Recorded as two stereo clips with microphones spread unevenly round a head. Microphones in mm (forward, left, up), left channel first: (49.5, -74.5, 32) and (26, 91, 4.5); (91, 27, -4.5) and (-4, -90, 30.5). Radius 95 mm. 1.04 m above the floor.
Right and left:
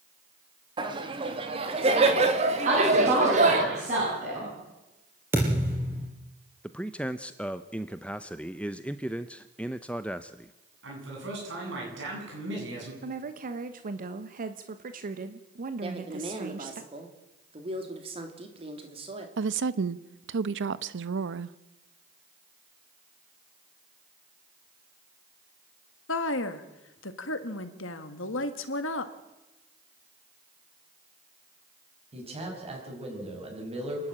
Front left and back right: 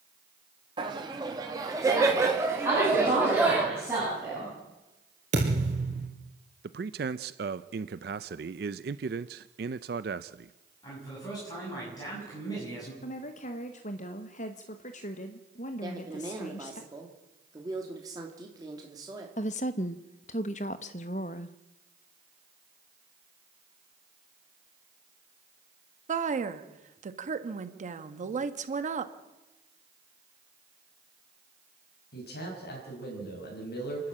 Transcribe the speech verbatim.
The pretense of incapacity is impudent in its audacity. And for the first time, my damn committee has... From every carriage window, heads were protruded, wondering at this strange... Bicycle, the wheels would have sunk deeply into the soil. Of a sudden, Toby drops his Aurora. Fire! The curtain went down, the lights went up. He tapped at the window, and the miller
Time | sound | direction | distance
0.8 | laughter | 160° left | 2 m
2.6 | a woman speaking | 150° left | 9 m
5.3 | a thud | straight behind | 5 m
6.6 | a man speaking | 170° right | 0.5 m
10.8 | a man speaking | 120° left | 9 m
13.0 | a woman speaking | 75° left | 1.3 m
15.8 | a woman speaking | 155° left | 3 m
19.4 | a woman speaking | 100° left | 0.9 m
26.1 | a woman speaking | 90° right | 1.8 m
32.1 | a man speaking | 45° left | 5 m